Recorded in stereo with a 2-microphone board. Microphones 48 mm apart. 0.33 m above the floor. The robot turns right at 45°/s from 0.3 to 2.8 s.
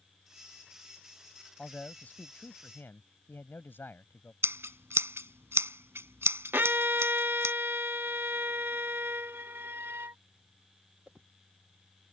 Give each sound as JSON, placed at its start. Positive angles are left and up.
{"t": 1.6, "sound": "a man speaking", "azimuth_deg": 30}
{"t": 4.4, "sound": "scissors", "side_deg": -70}
{"t": 6.5, "sound": "a violin", "side_deg": -50}
{"t": 11.1, "sound": "a whoosh", "side_deg": -30}